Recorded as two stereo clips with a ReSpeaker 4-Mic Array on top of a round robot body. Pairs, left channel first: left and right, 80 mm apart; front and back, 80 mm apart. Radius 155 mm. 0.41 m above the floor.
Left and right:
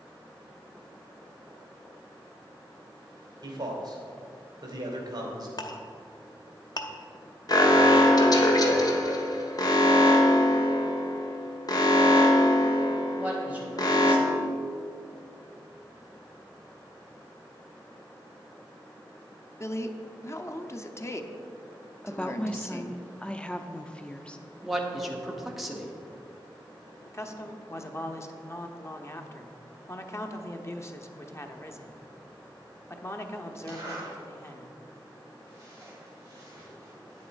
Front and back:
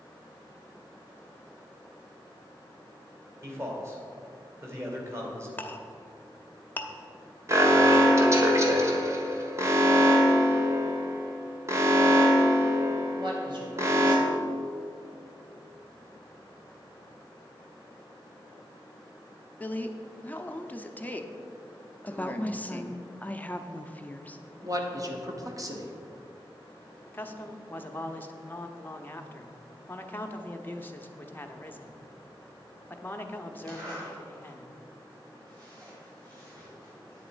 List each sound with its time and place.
3.4 s a man speaking: 125° right, 2.5 m
5.6 s a clink: 65° left, 0.9 m
7.5 s an alarm: 130° left, 1.4 m
13.2 s a man speaking: 160° right, 3 m
19.6 s a woman speaking: 60° left, 0.9 m
22.0 s a woman speaking: 35° left, 0.8 m
24.6 s a man speaking: 175° right, 1.6 m
27.1 s a man speaking: 55° left, 1.1 m
33.7 s a zipper: 140° right, 4 m